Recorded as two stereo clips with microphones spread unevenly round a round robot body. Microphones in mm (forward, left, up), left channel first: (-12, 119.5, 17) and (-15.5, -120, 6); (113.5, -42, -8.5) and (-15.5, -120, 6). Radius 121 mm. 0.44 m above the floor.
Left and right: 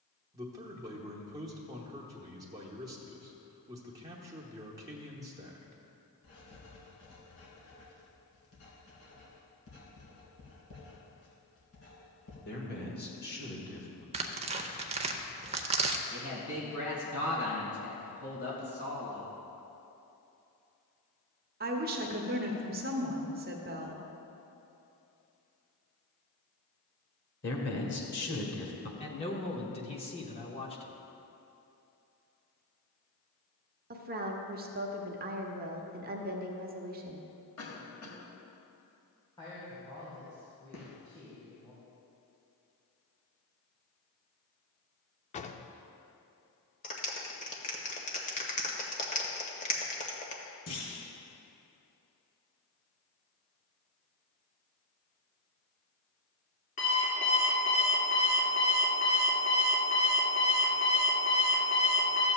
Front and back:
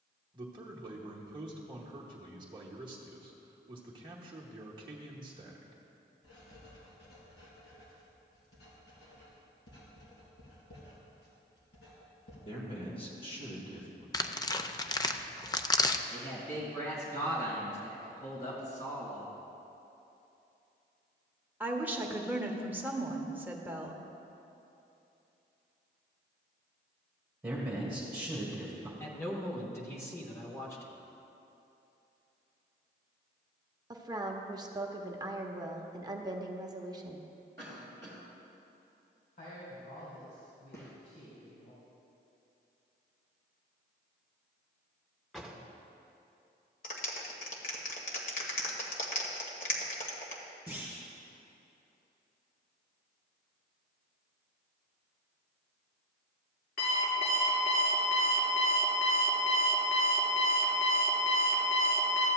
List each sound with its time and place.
0.3 s a man speaking: 130° right, 1.0 m
6.2 s writing: 50° left, 3 m
12.4 s a man speaking: 60° left, 1.8 m
14.1 s tearing paper: 30° right, 0.5 m
16.1 s a man speaking: 60° left, 2.5 m
21.6 s a woman speaking: 70° right, 1.1 m
27.4 s a man speaking: 125° left, 1.6 m
29.0 s a man speaking: 60° left, 1.0 m
33.9 s a woman speaking: 90° right, 0.9 m
37.6 s a cough: 110° left, 2.0 m
39.4 s a man speaking: 15° left, 2.5 m
40.7 s a gunshot: 60° left, 2 m
45.3 s a drawer: 110° left, 0.5 m
46.8 s a clap: 30° left, 1.2 m
50.7 s a clunk: 125° left, 3 m
56.8 s an alarm clock: 30° left, 2.5 m